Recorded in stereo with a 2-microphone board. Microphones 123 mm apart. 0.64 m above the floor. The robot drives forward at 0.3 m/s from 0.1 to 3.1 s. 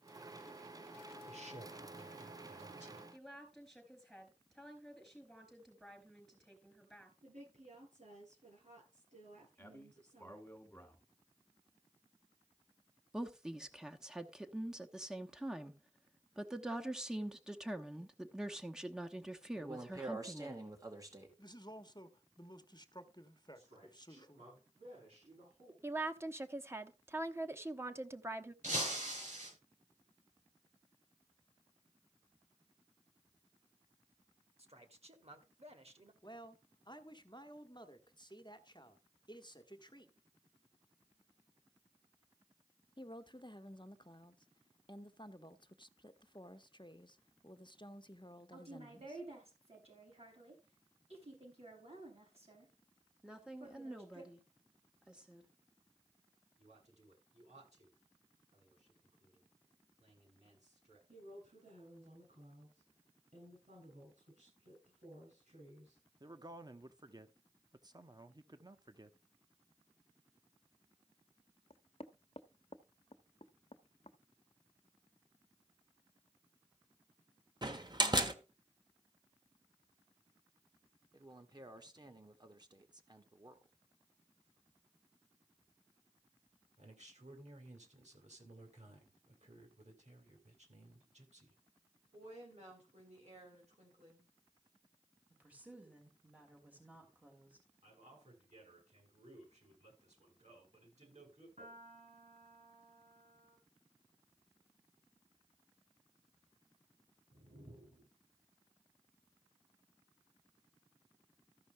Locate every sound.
1.3 s a man speaking: 65° right (ahead or behind), 2.5 m; by 3.0 s 75° right (ahead or behind), 2 m
3.1 s a woman speaking: centre (ahead or behind), 4.5 m
7.2 s a woman speaking: 80° right, 10 m
9.6 s a man speaking: 15° left (ahead or behind), 2.5 m
13.1 s a woman speaking: 5° right (ahead or behind), 1.0 m
19.6 s a man speaking: 30° right (ahead or behind), 2.5 m
21.4 s a man speaking: 35° left (ahead or behind), 1.0 m
23.6 s a man speaking: 60° right (ahead or behind), 6.5 m
25.8 s a woman speaking: 20° right (ahead or behind), 0.8 m
28.6 s breaking glass: 85° right, 5.5 m
34.6 s a man speaking: 60° right (ahead or behind), 1.6 m
36.2 s a man speaking: 40° left (ahead or behind), 1.2 m
43.0 s a woman speaking: 40° left (ahead or behind), 0.7 m
48.5 s a woman speaking: 55° right (ahead or behind), 5.5 m
53.2 s a woman speaking: 5° right (ahead or behind), 2 m
56.6 s a man speaking: 70° right (ahead or behind), 8 m
61.1 s a woman speaking: 80° right, 7.5 m
66.2 s a man speaking: 35° right (ahead or behind), 0.7 m
71.7 s knocking: 55° left (ahead or behind), 0.8 m
77.6 s a door slam: 35° right (ahead or behind), 1.2 m
81.1 s a man speaking: 35° right (ahead or behind), 1.2 m
86.8 s a man speaking: 70° right (ahead or behind), 3 m
92.1 s a woman speaking: 65° right (ahead or behind), 4 m
95.3 s a woman speaking: 10° right (ahead or behind), 3 m
97.8 s a man speaking: 65° right (ahead or behind), 7.5 m
101.6 s a piano: 80° right, 7 m
107.3 s a whoosh: 80° right, 7.5 m